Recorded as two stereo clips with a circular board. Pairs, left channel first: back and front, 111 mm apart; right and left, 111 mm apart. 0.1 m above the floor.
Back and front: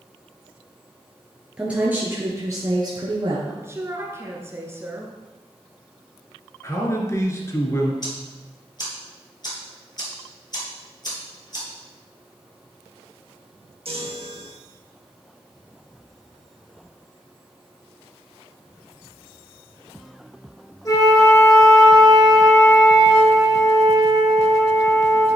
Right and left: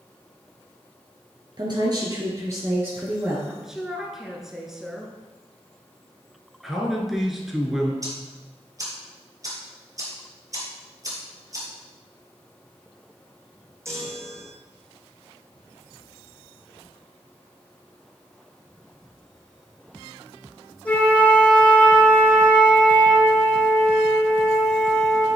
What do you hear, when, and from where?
1.6 s a woman speaking: 75° left, 1.6 m; by 3.4 s 20° left, 1.7 m
3.5 s a woman speaking: 10° left, 1.1 m
6.6 s a man speaking: 175° left, 1.3 m
8.0 s ticking: 140° left, 2.5 m
13.8 s a chime: 25° left, 1.2 m
20.9 s a flute: 155° right, 1.6 m